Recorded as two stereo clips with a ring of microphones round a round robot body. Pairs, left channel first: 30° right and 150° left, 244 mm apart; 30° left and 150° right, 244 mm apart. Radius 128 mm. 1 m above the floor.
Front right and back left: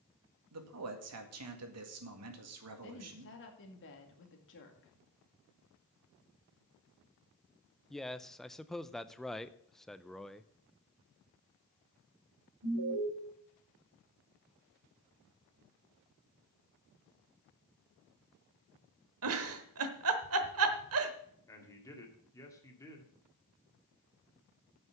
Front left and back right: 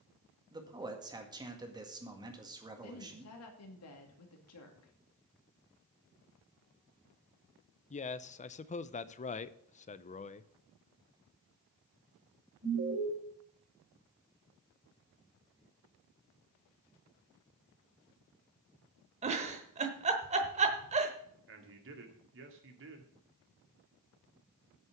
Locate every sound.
0.5 s a man speaking: 135° left, 1.8 m
2.8 s a woman speaking: 10° left, 2 m
7.9 s a man speaking: 55° left, 0.5 m
12.6 s an alarm: 160° left, 3 m
19.2 s a giggle: 150° left, 0.9 m
21.5 s a man speaking: 110° right, 2 m